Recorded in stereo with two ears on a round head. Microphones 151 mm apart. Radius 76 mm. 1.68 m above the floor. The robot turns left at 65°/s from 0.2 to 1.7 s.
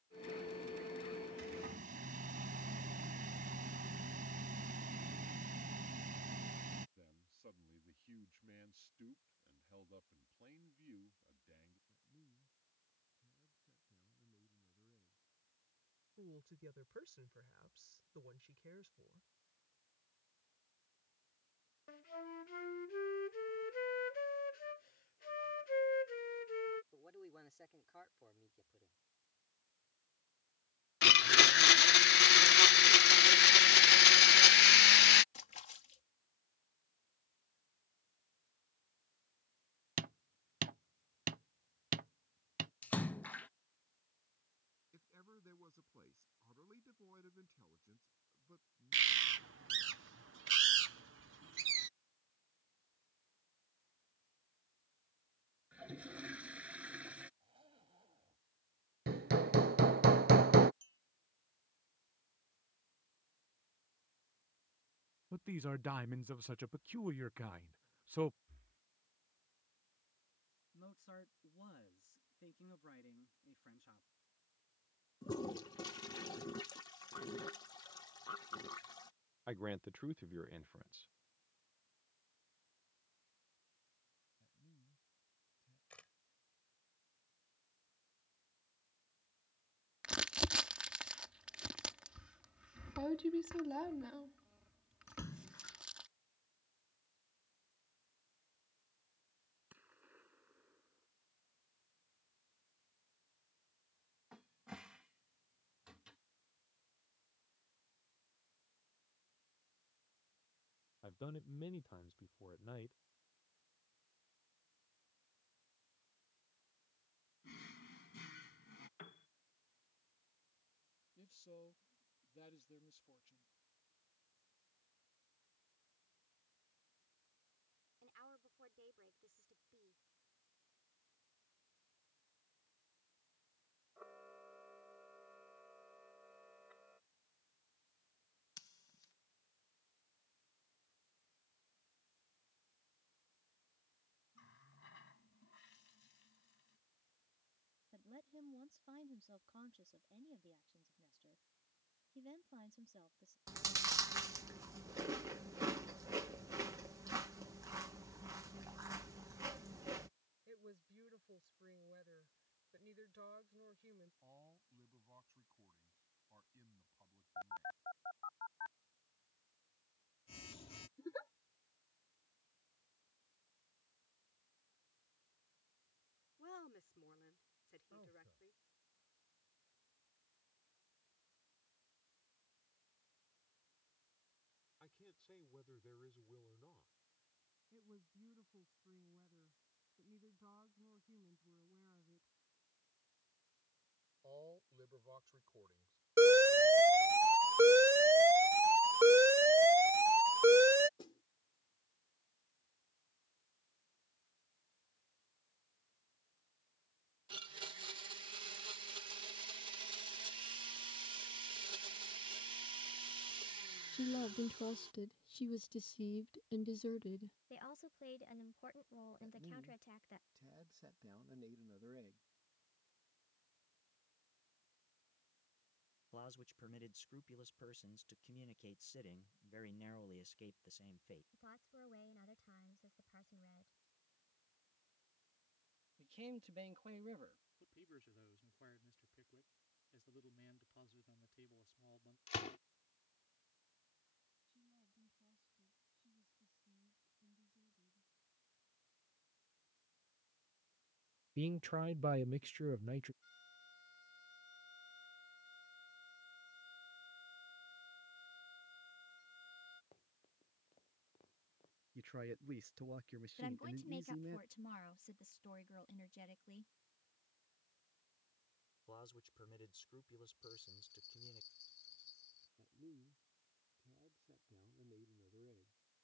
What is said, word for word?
Then, suddenly, the huge man stooped and held up in plain view a dangling moon. Tad sat down and laid another egg. Fool to the other person, perhaps, the one she cares for. But what do we want a second cart for, Mika Pudding? If ever there was a place utterly devoid of intelligence, but But these are diamonds of such a peculiar kind, so... Mozart was thinking of writing a French opera. I grant the truth of your inference. At noon, Why would you be so loud now? I've done it many times before at night. If so, that is their misfortune. An hour before daybreak, this is to be. But let him once find himself conscious of any of the actions of Nestor, he then finds himself the It was beautiful spring weather, but neither dogs nor humans. All LibriVox recordings are in the public domain. Well, Miss Moreland, said he oh, directly. Sir. I can't say whether there is a will or not. It was beautiful spring weather, but neither dogs nor humans were aware of it. All LibriVox recordings. She loved and trusted. She was deceived and deserted. They also played an important role in the counterattack that... Tad sat down and ate another egg. Laws which permitted scrupulous persons to communicate sitting very narrowly escaped the same fate. Thoughts were away in other times as the parson read. We came to Banquet River. What papers are those? Inquired Mister Pickwick, as the little man deposited on the table a small bundle. She loved and trusted. She was deceived and deserted. Being tried by a mixture of nitric... You try at least to walk your machine. But I'm going to make up for it tomorrow, said the story girl energetically. Laws which permitted scrupulous persons to communicate. At noon, Tad sat down and ate another egg.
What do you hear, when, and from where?
1.4 s a hair dryer: 75° right (ahead or behind); by 6.9 s 50° right (ahead or behind)
7.0 s a man speaking: 60° right (ahead or behind)
11.9 s a man speaking: 5° right (ahead or behind)
16.2 s a woman speaking: 80° right
21.9 s a flute: 55° left (ahead or behind)
26.9 s a man speaking: centre (ahead or behind)
31.0 s a blender: 65° left (ahead or behind)
35.3 s a splash: 40° left (ahead or behind)
40.0 s hammering: 50° right (ahead or behind)
42.8 s a splash: 10° left (ahead or behind)
44.9 s a man speaking: 20° right (ahead or behind)
48.9 s a bird: 85° right
55.7 s a toilet flushing: 5° right (ahead or behind)
57.4 s a zipper: 30° right (ahead or behind)
59.1 s hammering: 60° right (ahead or behind)
60.8 s a clink: 25° right (ahead or behind)
65.3 s a man speaking: 10° right (ahead or behind)
68.5 s breathing: 55° right (ahead or behind)
70.7 s a man speaking: 80° left
75.2 s a toilet flushing: 25° left (ahead or behind)
79.5 s a man speaking: 10° right (ahead or behind)
84.4 s a man speaking: 60° left (ahead or behind)
85.9 s a camera shutter: 5° left (ahead or behind)
90.0 s crumpling: 5° right (ahead or behind)
95.1 s a splash: 15° left (ahead or behind)
99.7 s a gunshot: 10° right (ahead or behind)
104.3 s a cupboard door: 5° right (ahead or behind)
111.0 s a man speaking: 25° left (ahead or behind)
117.4 s a drawer: 65° left (ahead or behind)
119.0 s a piano: 45° left (ahead or behind)
121.2 s a man speaking: 35° left (ahead or behind)
128.0 s a woman speaking: 80° right
134.0 s a camera shutter: 5° right (ahead or behind)
138.6 s scissors: 25° left (ahead or behind)
144.3 s a running tap: 85° left
147.9 s a woman speaking: 35° right (ahead or behind)
153.5 s chewing: 20° right (ahead or behind)
160.5 s a woman speaking: 75° right (ahead or behind)
164.2 s a man speaking: 20° right (ahead or behind)
167.4 s a phone buzzing: 35° left (ahead or behind)
171.0 s a giggle: 20° left (ahead or behind)
176.4 s a woman speaking: 70° left (ahead or behind)
177.9 s a man speaking: 85° right
184.8 s a man speaking: 5° left (ahead or behind)
187.7 s a woman speaking: 20° right (ahead or behind)
194.2 s a man speaking: 20° right (ahead or behind)
196.2 s an alarm: 15° right (ahead or behind)
201.0 s a snare drum: 30° left (ahead or behind)
207.3 s a blender: 30° right (ahead or behind)
213.9 s a woman speaking: 30° left (ahead or behind)
217.5 s a woman speaking: 50° left (ahead or behind)
219.2 s a man speaking: 25° right (ahead or behind)
226.1 s a man speaking: 45° left (ahead or behind)
231.3 s a woman speaking: 75° left (ahead or behind)
236.0 s a man speaking: 40° right (ahead or behind)
237.6 s a man speaking: 70° left (ahead or behind)
242.3 s a gunshot: 40° left (ahead or behind)
244.5 s a woman speaking: 35° right (ahead or behind)
251.4 s a man speaking: 40° right (ahead or behind)
253.2 s a violin: 85° left
259.9 s running footsteps: 40° left (ahead or behind)
261.9 s a man speaking: 60° right (ahead or behind)
263.4 s a woman speaking: 50° left (ahead or behind)
268.9 s a man speaking: 30° left (ahead or behind)
270.4 s a bell: 70° left (ahead or behind)
272.6 s a man speaking: 40° right (ahead or behind)